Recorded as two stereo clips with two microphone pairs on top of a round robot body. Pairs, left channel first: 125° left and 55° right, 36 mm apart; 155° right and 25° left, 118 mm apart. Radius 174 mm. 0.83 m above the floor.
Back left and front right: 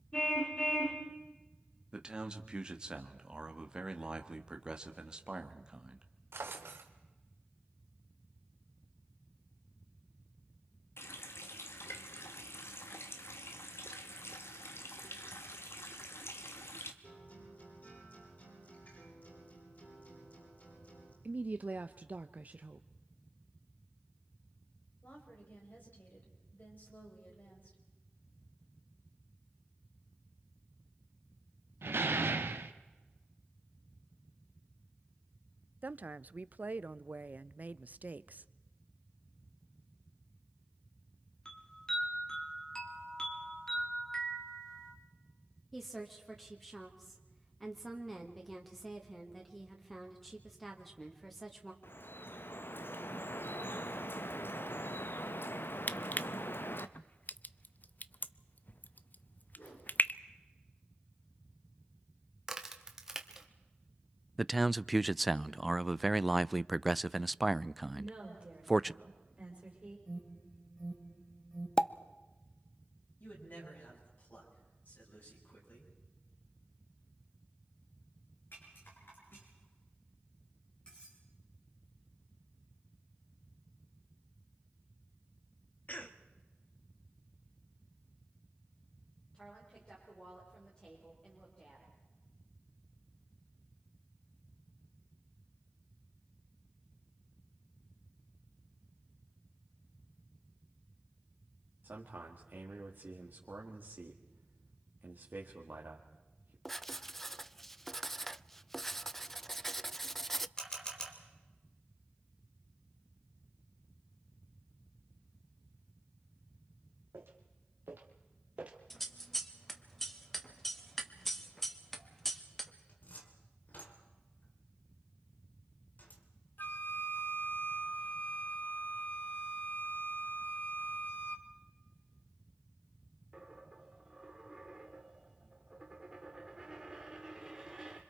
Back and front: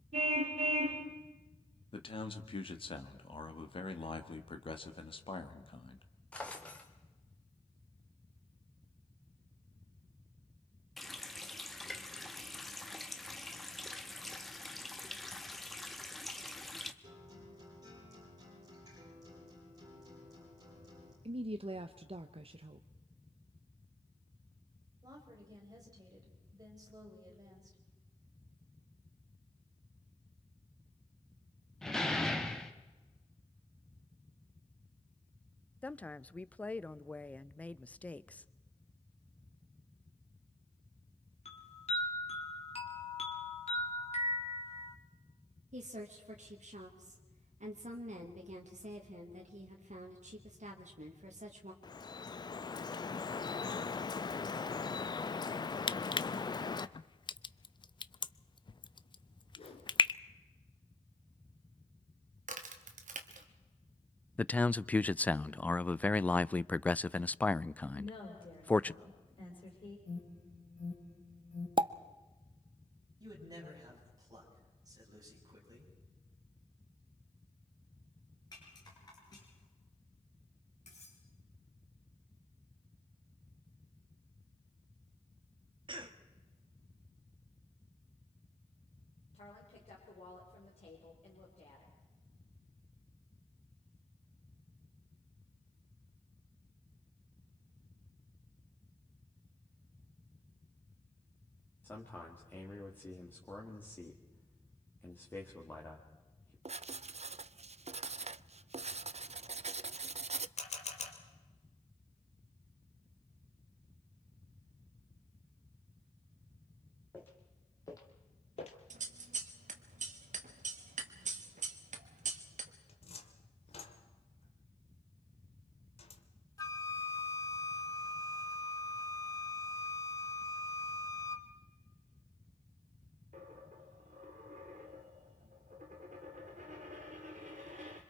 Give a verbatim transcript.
The towns of Puget Sound are of a very lively, progressive, and aspiring kind. Immediately after dark, I should hope. Lawford again hesitated, then slowly advanced. Sometimes we played on the way and made mistakes. He searched for cheap shops, and some men began to say of him that he had found a cheap establishment for such one. The towns of Puget Sound are of a very lively, progressive, and aspiring kind. No, Fortune. Answered he. You would never have the pluck, said Lucy quickly. Tarling picked up the wallet from the table and looked at it. Sometimes Amory would see him squirm in the seat, and his face would light up.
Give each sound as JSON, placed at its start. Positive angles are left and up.
{"t": 0.1, "sound": "a car horn", "azimuth_deg": 60, "distance_m": 2.5}
{"t": 1.9, "sound": "a man speaking", "azimuth_deg": -120, "distance_m": 1.5}
{"t": 6.3, "sound": "a drawer", "azimuth_deg": -70, "distance_m": 1.2}
{"t": 11.0, "sound": "a running tap", "azimuth_deg": 120, "distance_m": 0.9}
{"t": 17.0, "sound": "a guitar", "azimuth_deg": 85, "distance_m": 8.5}
{"t": 21.2, "sound": "a woman speaking", "azimuth_deg": -15, "distance_m": 0.7}
{"t": 25.0, "sound": "a woman speaking", "azimuth_deg": 85, "distance_m": 4.5}
{"t": 31.8, "sound": "a door slam", "azimuth_deg": -70, "distance_m": 1.1}
{"t": 35.8, "sound": "a woman speaking", "azimuth_deg": -90, "distance_m": 0.6}
{"t": 41.5, "sound": "a chime", "azimuth_deg": -165, "distance_m": 2.5}
{"t": 45.7, "sound": "a woman speaking", "azimuth_deg": 35, "distance_m": 1.9}
{"t": 51.8, "sound": "dripping", "azimuth_deg": 155, "distance_m": 0.5}
{"t": 55.9, "sound": "crushing", "azimuth_deg": 170, "distance_m": 0.6}
{"t": 59.6, "sound": "a whoosh", "azimuth_deg": 160, "distance_m": 2.0}
{"t": 62.5, "sound": "a crack", "azimuth_deg": 25, "distance_m": 1.3}
{"t": 64.4, "sound": "a man speaking", "azimuth_deg": -130, "distance_m": 0.5}
{"t": 67.9, "sound": "a woman speaking", "azimuth_deg": -115, "distance_m": 4.5}
{"t": 70.1, "sound": "an alarm", "azimuth_deg": -160, "distance_m": 5.0}
{"t": 71.8, "sound": "a pop", "azimuth_deg": 65, "distance_m": 0.8}
{"t": 73.2, "sound": "a man speaking", "azimuth_deg": 85, "distance_m": 6.0}
{"t": 78.5, "sound": "a rattle", "azimuth_deg": 150, "distance_m": 6.0}
{"t": 80.9, "sound": "cutlery clinking", "azimuth_deg": -170, "distance_m": 6.0}
{"t": 85.9, "sound": "a cough", "azimuth_deg": 75, "distance_m": 1.6}
{"t": 89.3, "sound": "a woman speaking", "azimuth_deg": -165, "distance_m": 4.0}
{"t": 101.8, "sound": "a man speaking", "azimuth_deg": -85, "distance_m": 2.0}
{"t": 106.7, "sound": "writing", "azimuth_deg": 35, "distance_m": 0.5}
{"t": 110.6, "sound": "a camera shutter", "azimuth_deg": -160, "distance_m": 3.0}
{"t": 117.1, "sound": "footsteps", "azimuth_deg": -75, "distance_m": 2.5}
{"t": 118.9, "sound": "scissors", "azimuth_deg": 40, "distance_m": 1.3}
{"t": 122.9, "sound": "a cupboard door", "azimuth_deg": 170, "distance_m": 1.7}
{"t": 126.6, "sound": "a flute", "azimuth_deg": 155, "distance_m": 1.8}
{"t": 133.3, "sound": "a dropped coin", "azimuth_deg": 30, "distance_m": 0.5}